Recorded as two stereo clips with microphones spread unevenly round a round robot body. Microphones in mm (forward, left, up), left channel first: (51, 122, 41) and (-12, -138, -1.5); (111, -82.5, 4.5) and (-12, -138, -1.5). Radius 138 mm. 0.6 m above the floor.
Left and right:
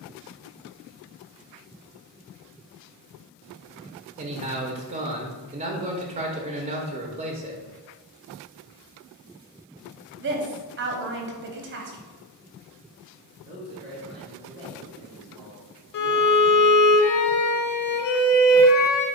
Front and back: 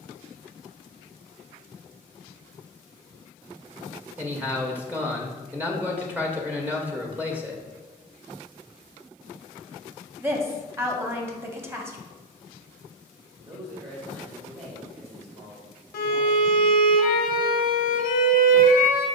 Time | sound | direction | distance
4.2 | a man speaking | 90° right | 0.6 m
10.2 | a woman speaking | 90° right | 0.8 m
13.4 | a man speaking | 145° right | 1.4 m
15.9 | a violin | 20° left | 0.7 m